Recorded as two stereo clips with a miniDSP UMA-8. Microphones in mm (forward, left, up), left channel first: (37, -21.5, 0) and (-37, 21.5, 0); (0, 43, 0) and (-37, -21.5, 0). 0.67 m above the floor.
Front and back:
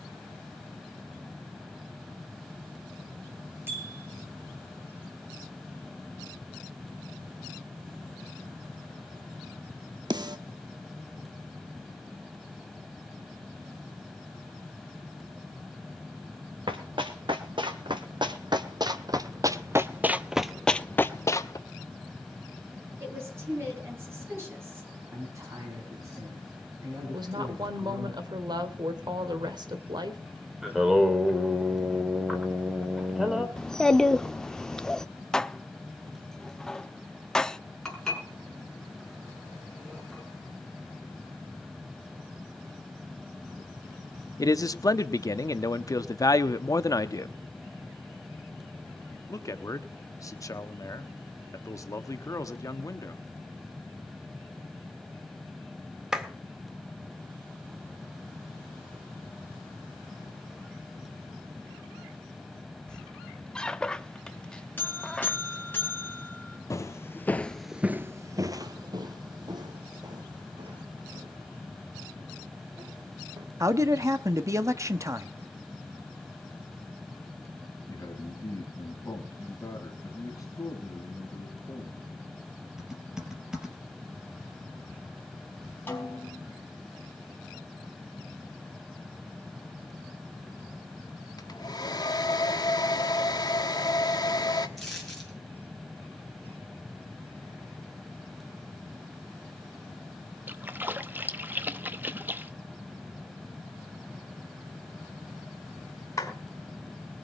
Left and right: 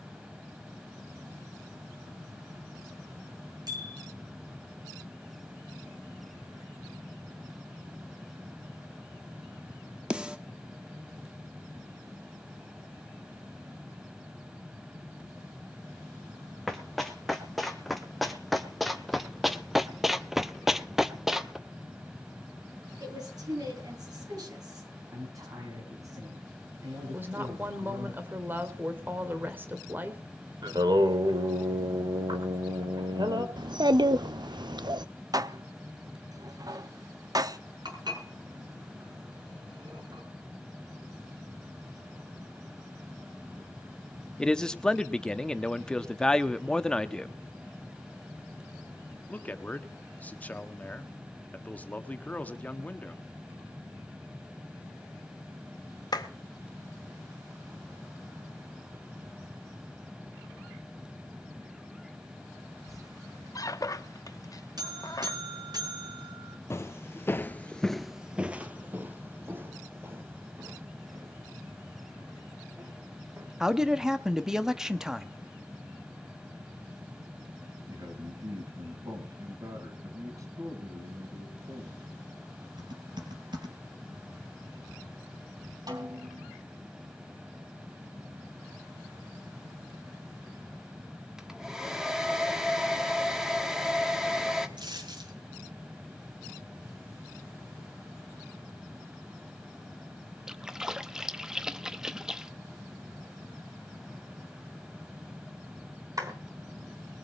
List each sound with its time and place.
3.7 s a bicycle bell: 145° right, 9 m
10.1 s a snare drum: 165° left, 1.0 m
16.7 s running footsteps: 150° left, 2 m; by 21.6 s 35° right, 0.8 m
23.0 s a woman speaking: 150° right, 9.5 m
25.1 s a man speaking: 155° right, 5.5 m
27.1 s a woman speaking: straight behind, 2.5 m
30.6 s singing: 125° right, 2.5 m
33.6 s a child speaking: 115° right, 0.6 m
35.3 s dishes clattering: 110° right, 0.6 m
37.9 s dishes clattering: 115° right, 5.5 m
44.4 s a man speaking: 15° right, 0.9 m
49.3 s a man speaking: straight ahead, 1.2 m
56.1 s a clap: 70° left, 1.8 m
62.9 s a squeak: 50° left, 0.7 m
64.8 s a buzzer: 100° right, 4 m
66.7 s footsteps: 15° left, 1.1 m; by 73.5 s 175° right, 5 m
73.6 s a man speaking: 160° left, 1.0 m
77.9 s a man speaking: 90° right, 4 m
82.8 s typing on a keyboard: 125° right, 4 m
85.9 s a snare drum: 95° right, 4.5 m
91.4 s a hair dryer: 40° right, 1.5 m
94.8 s a dropped coin: 120° right, 5.5 m
100.5 s a splash: 170° left, 0.7 m
106.2 s a clap: 85° right, 4.5 m